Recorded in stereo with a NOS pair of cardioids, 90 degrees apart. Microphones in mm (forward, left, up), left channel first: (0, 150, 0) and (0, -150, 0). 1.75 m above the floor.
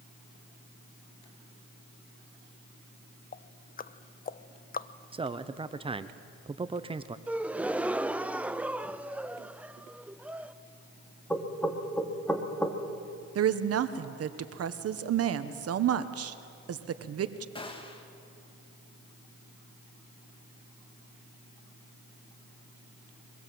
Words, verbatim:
So, at the proper time, Popopo transport. There is nothing that depresses a man so much as the conviction.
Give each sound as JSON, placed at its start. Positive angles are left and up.
{"t": 3.3, "sound": "ticking", "azimuth_deg": 30, "distance_m": 0.7}
{"t": 5.1, "sound": "a man speaking", "azimuth_deg": -20, "distance_m": 0.8}
{"t": 7.3, "sound": "a gasp", "azimuth_deg": -5, "distance_m": 0.7}
{"t": 11.3, "sound": "knocking", "azimuth_deg": 5, "distance_m": 2.5}
{"t": 13.3, "sound": "a woman speaking", "azimuth_deg": -55, "distance_m": 1.3}
{"t": 17.6, "sound": "a gunshot", "azimuth_deg": 15, "distance_m": 2.5}